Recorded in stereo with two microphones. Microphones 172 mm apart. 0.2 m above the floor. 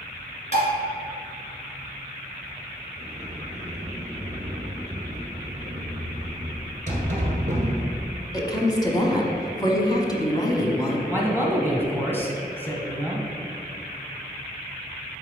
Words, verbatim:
It comes to that, for you have to be writing one. Why the bumblebee, of course, said Bruno.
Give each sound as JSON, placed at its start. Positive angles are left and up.
{"t": 0.5, "sound": "dishes clattering", "side_deg": -45, "distance_m": 1.9}
{"t": 3.0, "sound": "a sliding door", "side_deg": -45, "distance_m": 1.2}
{"t": 8.3, "sound": "a woman speaking", "side_deg": 25, "distance_m": 1.1}
{"t": 11.1, "sound": "a man speaking", "side_deg": 10, "distance_m": 1.2}